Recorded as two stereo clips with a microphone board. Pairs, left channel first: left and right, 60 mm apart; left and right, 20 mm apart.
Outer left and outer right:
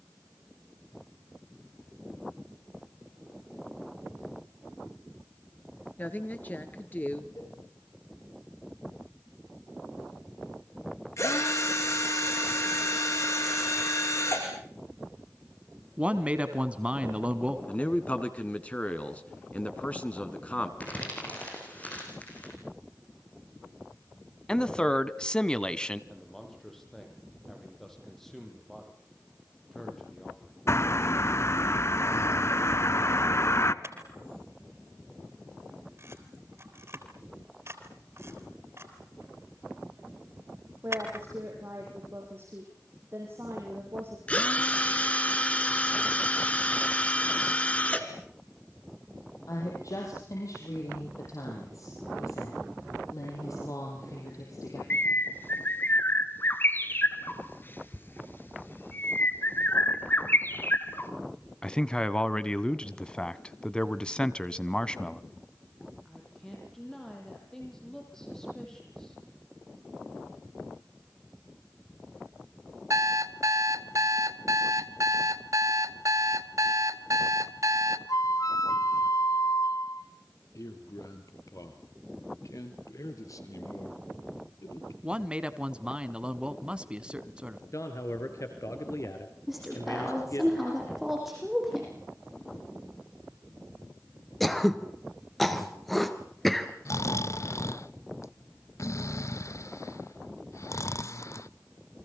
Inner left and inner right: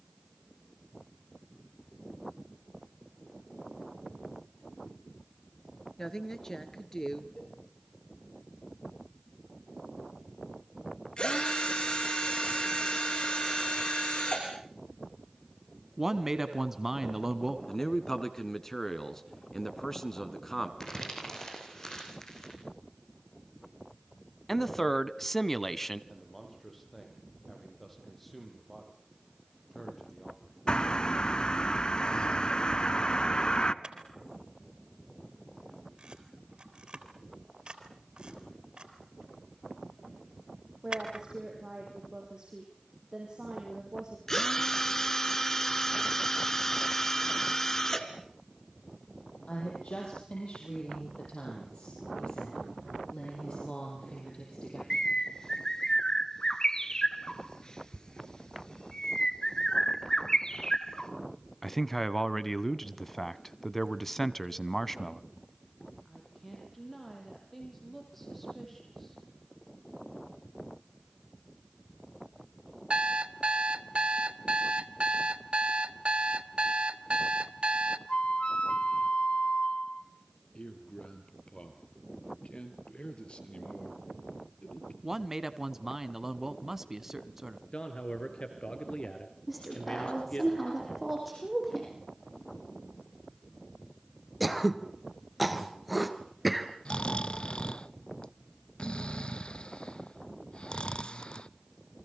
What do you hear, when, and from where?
6.0 s a woman speaking: 30° left (ahead or behind), 2.5 m
7.4 s a cowbell: 65° left (ahead or behind), 6.5 m
11.2 s a drill: 55° left (ahead or behind), 8.5 m
16.0 s a man speaking: 20° right (ahead or behind), 1.5 m
17.7 s a man speaking: 25° left (ahead or behind), 2 m
20.8 s crumpling: 25° left (ahead or behind), 9.5 m
24.5 s a man speaking: 15° left (ahead or behind), 1.1 m
26.1 s a man speaking: 5° left (ahead or behind), 7 m
30.7 s a bird: 50° left (ahead or behind), 0.8 m
33.8 s a camera shutter: 50° right (ahead or behind), 3.5 m
40.8 s a woman speaking: 40° right (ahead or behind), 6 m
44.3 s a drill: 20° left (ahead or behind), 2 m
49.5 s a woman speaking: 65° left (ahead or behind), 6.5 m
54.9 s a bird: 35° left (ahead or behind), 1.9 m
61.6 s a man speaking: 15° left (ahead or behind), 1.1 m
66.0 s a woman speaking: 10° left (ahead or behind), 7 m
72.9 s an alarm clock: 65° right (ahead or behind), 1.3 m
78.1 s a flute: 80° left, 1.6 m
80.5 s a man speaking: 65° left (ahead or behind), 4 m
85.0 s a man speaking: 20° right (ahead or behind), 1.1 m
87.7 s a man speaking: 60° left (ahead or behind), 3 m
89.5 s a woman speaking: 5° right (ahead or behind), 7 m
94.4 s throat clearing: 5° left (ahead or behind), 2.0 m
96.8 s snoring: 55° left (ahead or behind), 0.7 m